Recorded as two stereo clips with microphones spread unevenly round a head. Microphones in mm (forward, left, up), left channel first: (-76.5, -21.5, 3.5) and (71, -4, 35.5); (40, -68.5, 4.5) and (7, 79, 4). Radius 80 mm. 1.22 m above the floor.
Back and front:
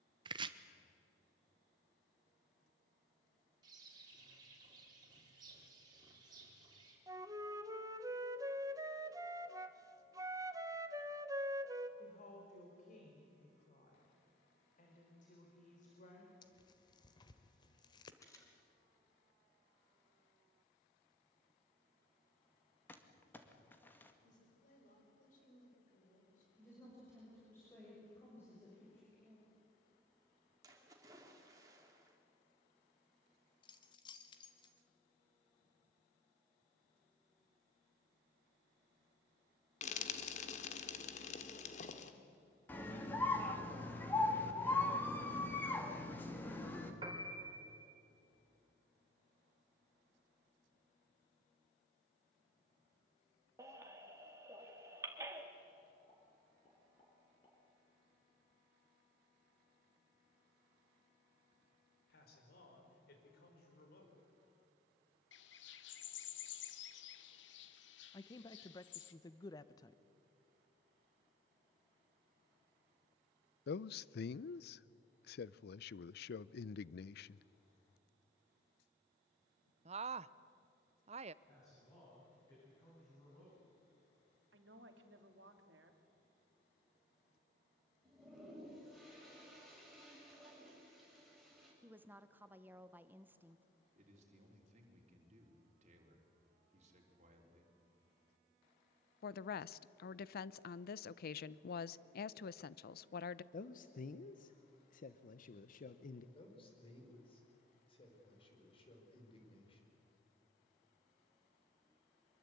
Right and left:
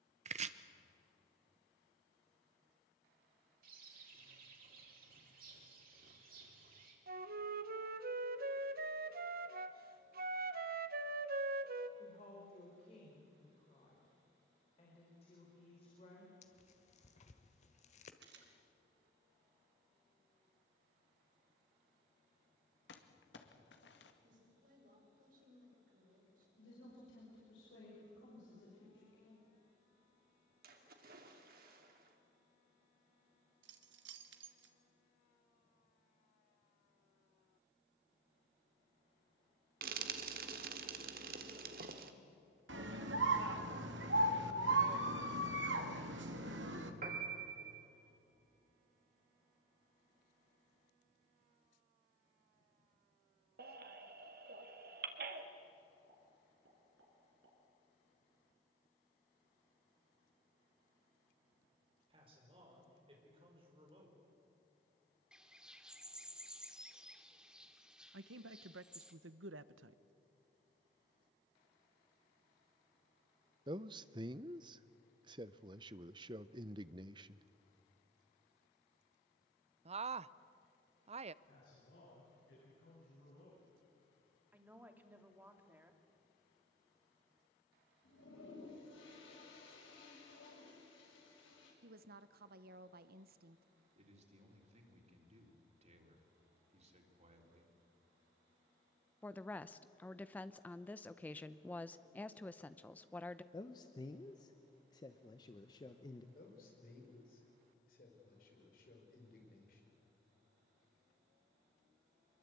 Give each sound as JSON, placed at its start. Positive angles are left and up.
{"t": 0.2, "sound": "chopping", "azimuth_deg": 70, "distance_m": 0.8}
{"t": 3.6, "sound": "a bird", "azimuth_deg": 75, "distance_m": 4.0}
{"t": 7.1, "sound": "a flute", "azimuth_deg": 80, "distance_m": 1.0}
{"t": 12.0, "sound": "a woman speaking", "azimuth_deg": -135, "distance_m": 4.0}
{"t": 16.4, "sound": "tearing paper", "azimuth_deg": -105, "distance_m": 1.2}
{"t": 18.2, "sound": "a camera shutter", "azimuth_deg": 110, "distance_m": 3.0}
{"t": 22.9, "sound": "crumpling", "azimuth_deg": -100, "distance_m": 2.0}
{"t": 24.2, "sound": "a woman speaking", "azimuth_deg": 145, "distance_m": 6.5}
{"t": 26.6, "sound": "a woman speaking", "azimuth_deg": -100, "distance_m": 7.0}
{"t": 30.6, "sound": "a splash", "azimuth_deg": 75, "distance_m": 2.5}
{"t": 33.6, "sound": "keys jangling", "azimuth_deg": 120, "distance_m": 1.6}
{"t": 39.8, "sound": "frying", "azimuth_deg": 135, "distance_m": 1.5}
{"t": 42.7, "sound": "a scream", "azimuth_deg": 110, "distance_m": 2.5}
{"t": 47.0, "sound": "a piano", "azimuth_deg": 70, "distance_m": 3.5}
{"t": 53.6, "sound": "a baby crying", "azimuth_deg": 80, "distance_m": 1.9}
{"t": 56.1, "sound": "a pop", "azimuth_deg": 125, "distance_m": 4.5}
{"t": 62.1, "sound": "a man speaking", "azimuth_deg": 165, "distance_m": 5.0}
{"t": 65.3, "sound": "a bird", "azimuth_deg": -170, "distance_m": 1.2}
{"t": 68.1, "sound": "a man speaking", "azimuth_deg": 120, "distance_m": 0.8}
{"t": 73.7, "sound": "a man speaking", "azimuth_deg": 170, "distance_m": 0.5}
{"t": 79.8, "sound": "a woman speaking", "azimuth_deg": 60, "distance_m": 0.6}
{"t": 81.4, "sound": "a man speaking", "azimuth_deg": -105, "distance_m": 9.0}
{"t": 84.5, "sound": "a woman speaking", "azimuth_deg": 25, "distance_m": 2.5}
{"t": 88.0, "sound": "a toilet flushing", "azimuth_deg": -85, "distance_m": 6.5}
{"t": 91.8, "sound": "a woman speaking", "azimuth_deg": 90, "distance_m": 1.0}
{"t": 94.0, "sound": "a man speaking", "azimuth_deg": 55, "distance_m": 3.5}
{"t": 99.2, "sound": "a woman speaking", "azimuth_deg": -160, "distance_m": 0.6}
{"t": 103.5, "sound": "a man speaking", "azimuth_deg": -145, "distance_m": 0.8}
{"t": 106.3, "sound": "a man speaking", "azimuth_deg": -120, "distance_m": 4.5}